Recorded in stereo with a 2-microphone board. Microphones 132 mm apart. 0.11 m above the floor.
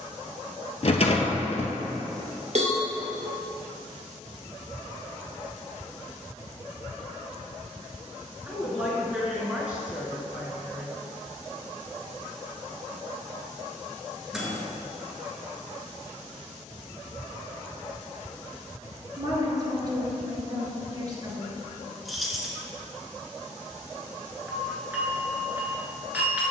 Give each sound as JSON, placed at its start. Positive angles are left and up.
{"t": 0.8, "sound": "a rattle", "side_deg": 55, "distance_m": 0.7}
{"t": 2.5, "sound": "a cowbell", "side_deg": -60, "distance_m": 1.2}
{"t": 8.4, "sound": "a woman speaking", "side_deg": -10, "distance_m": 1.1}
{"t": 14.3, "sound": "a microwave", "side_deg": -5, "distance_m": 1.4}
{"t": 19.2, "sound": "a woman speaking", "side_deg": -30, "distance_m": 1.5}
{"t": 22.1, "sound": "keys jangling", "side_deg": 0, "distance_m": 0.9}
{"t": 24.5, "sound": "a doorbell", "side_deg": -15, "distance_m": 2.0}